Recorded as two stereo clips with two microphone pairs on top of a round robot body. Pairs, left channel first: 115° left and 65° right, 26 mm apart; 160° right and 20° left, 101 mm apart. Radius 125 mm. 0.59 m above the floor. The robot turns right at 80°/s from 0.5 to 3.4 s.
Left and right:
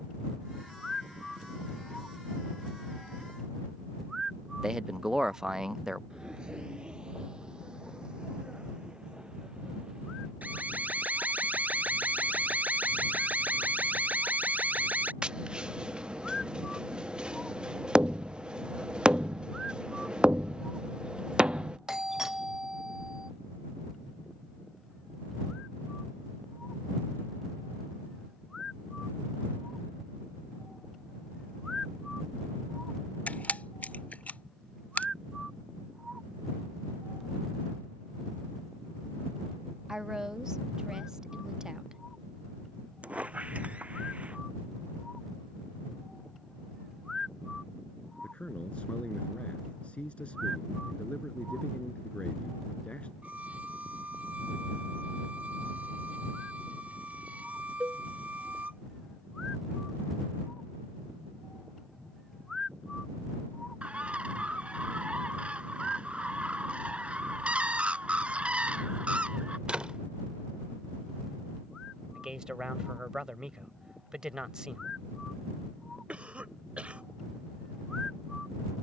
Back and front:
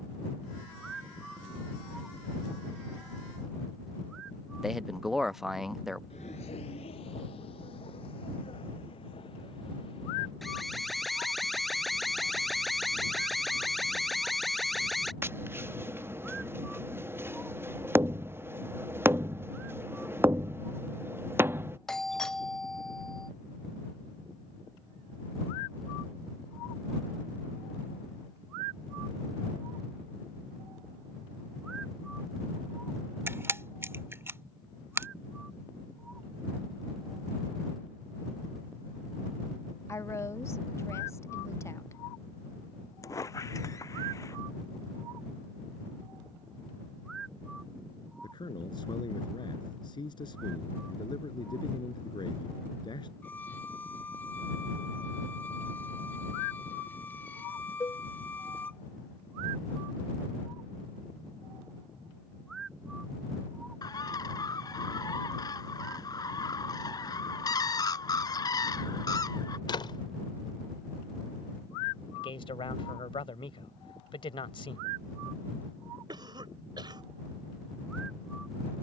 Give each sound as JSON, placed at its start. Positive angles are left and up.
{"t": 4.6, "sound": "a man speaking", "azimuth_deg": -75}
{"t": 6.1, "sound": "footsteps", "azimuth_deg": -160}
{"t": 10.4, "sound": "an alarm", "azimuth_deg": -70}
{"t": 15.2, "sound": "tapping", "azimuth_deg": -45}
{"t": 21.9, "sound": "a doorbell", "azimuth_deg": -90}
{"t": 33.3, "sound": "a camera shutter", "azimuth_deg": 85}
{"t": 39.9, "sound": "a woman speaking", "azimuth_deg": -115}
{"t": 43.0, "sound": "a squeak", "azimuth_deg": -100}
{"t": 48.2, "sound": "a man speaking", "azimuth_deg": 155}
{"t": 53.2, "sound": "a violin", "azimuth_deg": -90}
{"t": 57.8, "sound": "a cowbell", "azimuth_deg": -95}
{"t": 63.8, "sound": "a bird", "azimuth_deg": -105}
{"t": 69.7, "sound": "a door slam", "azimuth_deg": -115}
{"t": 72.2, "sound": "a man speaking", "azimuth_deg": -125}
{"t": 76.1, "sound": "a cough", "azimuth_deg": -30}